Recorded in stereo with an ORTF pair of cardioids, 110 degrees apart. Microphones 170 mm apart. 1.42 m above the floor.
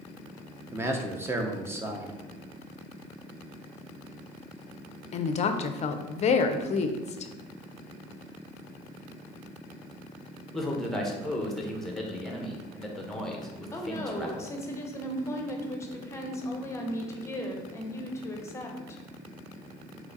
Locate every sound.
0.7 s a man speaking: 15° right, 0.7 m
5.1 s a woman speaking: 40° left, 0.5 m
10.5 s a man speaking: straight ahead, 1.0 m
13.7 s a woman speaking: 15° left, 0.9 m